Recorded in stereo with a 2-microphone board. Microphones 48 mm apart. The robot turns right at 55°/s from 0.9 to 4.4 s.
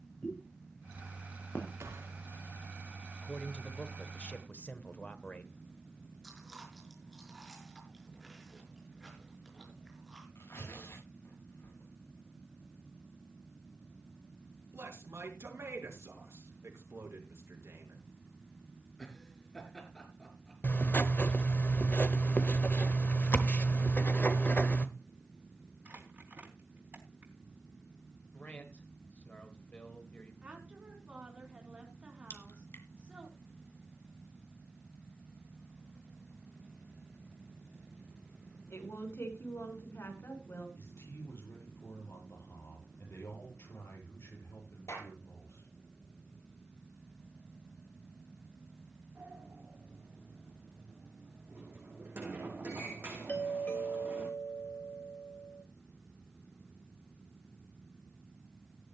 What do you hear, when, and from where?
0.2 s a pop: 20° left (ahead or behind), 4.5 m; by 1.7 s 60° left (ahead or behind), 4.5 m
1.8 s a gunshot: 75° right (ahead or behind), 3 m
3.2 s a man speaking: 35° left, 1.2 m; by 5.5 s 100° left, 1.2 m
6.2 s chewing: 15° right (ahead or behind), 5 m
10.3 s tearing paper: 65° left (ahead or behind), 8.5 m
14.7 s a man speaking: 70° right (ahead or behind), 5.5 m
19.0 s laughter: 15° left (ahead or behind), 5 m
20.6 s writing: 35° left (ahead or behind), 1.0 m
25.9 s crumpling: 40° right (ahead or behind), 3.5 m
28.3 s a man speaking: 30° left (ahead or behind), 1.9 m
30.4 s a woman speaking: 30° right (ahead or behind), 4 m
32.3 s a crack: 65° left (ahead or behind), 2.0 m
38.7 s a woman speaking: 60° left (ahead or behind), 5 m
40.8 s a man speaking: 60° left (ahead or behind), 7.5 m
44.9 s a clap: 75° left (ahead or behind), 7 m
49.1 s a sliding door: 50° right (ahead or behind), 7.5 m
53.3 s a doorbell: 40° left (ahead or behind), 2.5 m